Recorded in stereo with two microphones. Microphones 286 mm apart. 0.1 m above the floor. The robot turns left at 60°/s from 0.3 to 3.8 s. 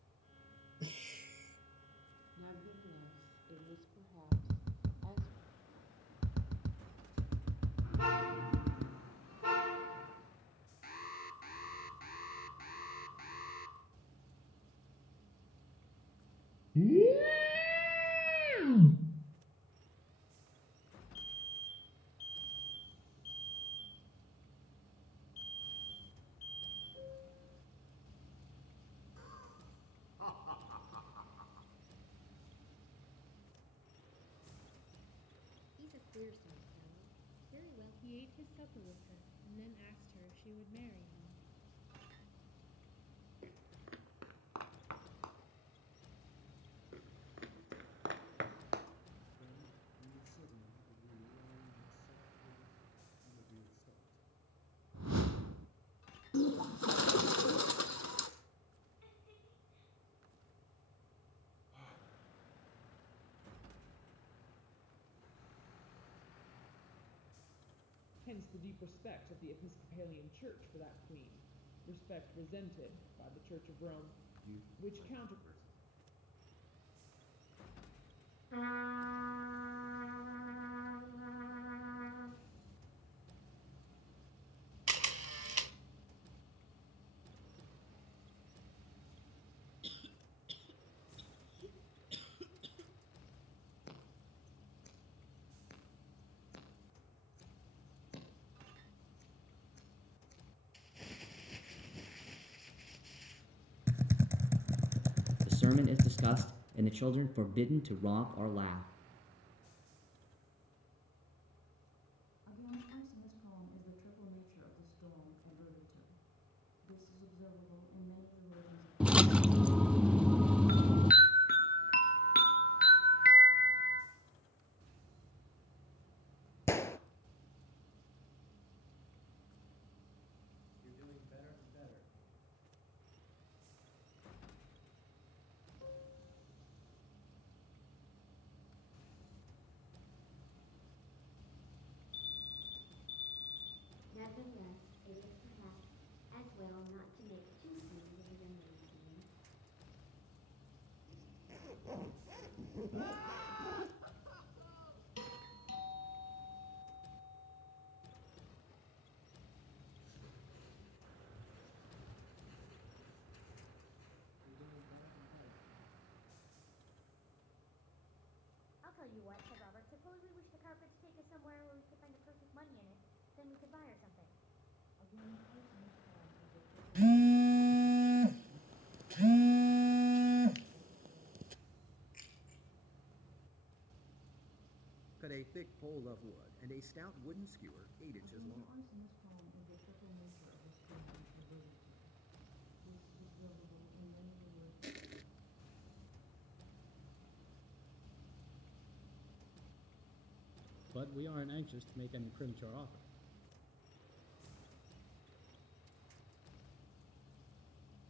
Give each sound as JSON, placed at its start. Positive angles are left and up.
{"t": 0.8, "sound": "breathing", "azimuth_deg": -15, "distance_m": 0.8}
{"t": 2.4, "sound": "a woman speaking", "azimuth_deg": -80, "distance_m": 4.0}
{"t": 4.3, "sound": "tapping", "side_deg": -70, "distance_m": 1.0}
{"t": 7.8, "sound": "a car horn", "side_deg": 60, "distance_m": 8.0}
{"t": 10.8, "sound": "an alarm", "side_deg": 30, "distance_m": 2.0}
{"t": 16.8, "sound": "a scream", "side_deg": 5, "distance_m": 2.5}
{"t": 21.1, "sound": "a fire alarm", "side_deg": 25, "distance_m": 3.0}
{"t": 26.9, "sound": "a piano", "side_deg": -40, "distance_m": 6.5}
{"t": 29.2, "sound": "laughter", "side_deg": -55, "distance_m": 4.5}
{"t": 35.8, "sound": "a woman speaking", "side_deg": -50, "distance_m": 1.7}
{"t": 38.0, "sound": "a woman speaking", "side_deg": 25, "distance_m": 1.8}
{"t": 43.4, "sound": "footsteps", "side_deg": -25, "distance_m": 1.1}
{"t": 46.9, "sound": "footsteps", "side_deg": -45, "distance_m": 2.5}
{"t": 49.4, "sound": "a man speaking", "side_deg": 35, "distance_m": 4.5}
{"t": 54.9, "sound": "a whoosh", "side_deg": -75, "distance_m": 0.9}
{"t": 56.3, "sound": "a bird", "side_deg": 70, "distance_m": 1.5}
{"t": 59.0, "sound": "a giggle", "side_deg": 75, "distance_m": 7.0}
{"t": 61.7, "sound": "a gasp", "side_deg": 0, "distance_m": 2.5}
{"t": 68.3, "sound": "a woman speaking", "side_deg": 35, "distance_m": 2.0}
{"t": 74.3, "sound": "a man speaking", "side_deg": -65, "distance_m": 4.5}
{"t": 78.5, "sound": "a trumpet", "side_deg": 45, "distance_m": 5.5}
{"t": 84.9, "sound": "a camera shutter", "side_deg": -65, "distance_m": 0.6}
{"t": 89.8, "sound": "a cough", "side_deg": -20, "distance_m": 1.5}
{"t": 93.9, "sound": "scissors", "side_deg": 40, "distance_m": 6.0}
{"t": 100.7, "sound": "crumpling", "side_deg": 0, "distance_m": 2.5}
{"t": 103.9, "sound": "typing on a keyboard", "side_deg": -10, "distance_m": 0.9}
{"t": 105.5, "sound": "a man speaking", "side_deg": -25, "distance_m": 1.3}
{"t": 112.5, "sound": "a woman speaking", "side_deg": 70, "distance_m": 5.5}
{"t": 119.0, "sound": "a splash", "side_deg": -5, "distance_m": 0.7}
{"t": 120.7, "sound": "a chime", "side_deg": 35, "distance_m": 3.0}
{"t": 126.7, "sound": "a gunshot", "side_deg": 10, "distance_m": 0.8}
{"t": 130.8, "sound": "a man speaking", "side_deg": 40, "distance_m": 8.0}
{"t": 135.8, "sound": "a piano", "side_deg": 80, "distance_m": 1.0}
{"t": 142.1, "sound": "an alarm", "side_deg": 25, "distance_m": 1.9}
{"t": 144.1, "sound": "a woman speaking", "side_deg": 40, "distance_m": 10.0}
{"t": 151.1, "sound": "a zipper", "side_deg": -10, "distance_m": 2.0}
{"t": 152.9, "sound": "crying", "side_deg": -75, "distance_m": 3.0}
{"t": 155.2, "sound": "a doorbell", "side_deg": 60, "distance_m": 4.5}
{"t": 160.0, "sound": "writing", "side_deg": 55, "distance_m": 8.5}
{"t": 164.4, "sound": "a man speaking", "side_deg": -70, "distance_m": 4.0}
{"t": 168.8, "sound": "a woman speaking", "side_deg": 5, "distance_m": 5.0}
{"t": 175.0, "sound": "a woman speaking", "side_deg": 20, "distance_m": 7.0}
{"t": 176.9, "sound": "a phone buzzing", "side_deg": -30, "distance_m": 0.5}
{"t": 180.6, "sound": "a finger snap", "side_deg": 50, "distance_m": 1.3}
{"t": 182.1, "sound": "keys jangling", "side_deg": 30, "distance_m": 4.0}
{"t": 185.2, "sound": "a man speaking", "side_deg": -10, "distance_m": 1.1}
{"t": 188.2, "sound": "a woman speaking", "side_deg": -70, "distance_m": 3.5}
{"t": 194.8, "sound": "crushing", "side_deg": -40, "distance_m": 0.8}
{"t": 200.9, "sound": "a man speaking", "side_deg": -15, "distance_m": 1.1}